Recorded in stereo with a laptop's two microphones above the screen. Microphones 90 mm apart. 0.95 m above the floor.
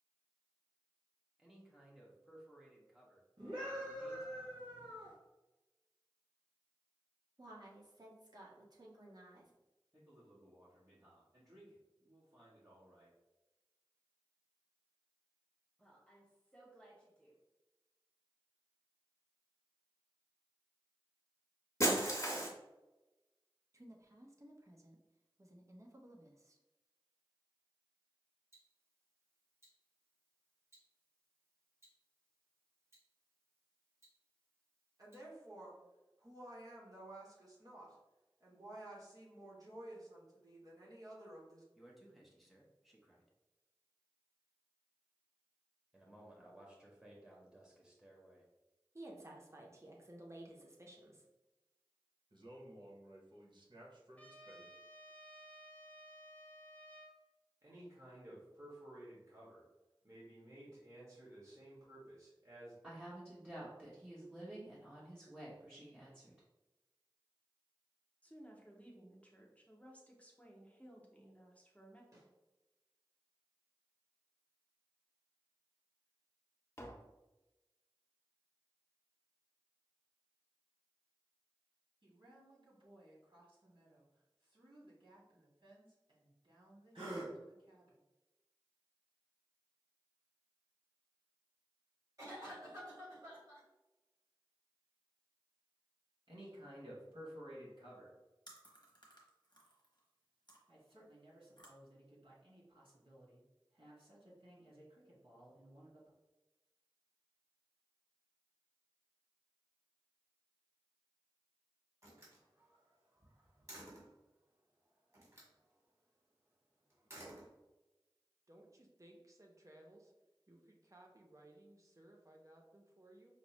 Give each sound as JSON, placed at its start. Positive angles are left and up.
{"t": 1.4, "sound": "a man speaking", "side_deg": -5, "distance_m": 1.1}
{"t": 3.4, "sound": "a scream", "side_deg": -65, "distance_m": 1.4}
{"t": 7.4, "sound": "a woman speaking", "side_deg": -50, "distance_m": 1.3}
{"t": 9.9, "sound": "a man speaking", "side_deg": -45, "distance_m": 1.2}
{"t": 15.8, "sound": "a woman speaking", "side_deg": 5, "distance_m": 1.1}
{"t": 21.8, "sound": "breaking glass", "side_deg": 35, "distance_m": 0.8}
{"t": 23.7, "sound": "a woman speaking", "side_deg": -35, "distance_m": 0.7}
{"t": 28.5, "sound": "ticking", "side_deg": -30, "distance_m": 1.1}
{"t": 35.0, "sound": "a woman speaking", "side_deg": -45, "distance_m": 1.2}
{"t": 41.8, "sound": "a man speaking", "side_deg": 0, "distance_m": 1.1}
{"t": 45.9, "sound": "a man speaking", "side_deg": -5, "distance_m": 0.6}
{"t": 49.0, "sound": "a woman speaking", "side_deg": -35, "distance_m": 0.6}
{"t": 52.3, "sound": "a man speaking", "side_deg": -60, "distance_m": 1.0}
{"t": 54.2, "sound": "a trumpet", "side_deg": 15, "distance_m": 0.7}
{"t": 57.6, "sound": "a man speaking", "side_deg": -35, "distance_m": 1.4}
{"t": 62.8, "sound": "a woman speaking", "side_deg": -20, "distance_m": 1.0}
{"t": 68.2, "sound": "a woman speaking", "side_deg": 15, "distance_m": 0.6}
{"t": 72.1, "sound": "a snare drum", "side_deg": -40, "distance_m": 1.5}
{"t": 76.8, "sound": "tapping", "side_deg": 30, "distance_m": 0.5}
{"t": 82.0, "sound": "a woman speaking", "side_deg": -65, "distance_m": 2.0}
{"t": 87.0, "sound": "a gasp", "side_deg": -80, "distance_m": 1.6}
{"t": 92.2, "sound": "a cough", "side_deg": -40, "distance_m": 1.9}
{"t": 96.3, "sound": "a man speaking", "side_deg": -65, "distance_m": 1.7}
{"t": 98.5, "sound": "chewing", "side_deg": 55, "distance_m": 0.8}
{"t": 100.7, "sound": "a man speaking", "side_deg": -75, "distance_m": 1.9}
{"t": 112.0, "sound": "a door slam", "side_deg": -35, "distance_m": 1.9}
{"t": 118.5, "sound": "a woman speaking", "side_deg": -35, "distance_m": 0.5}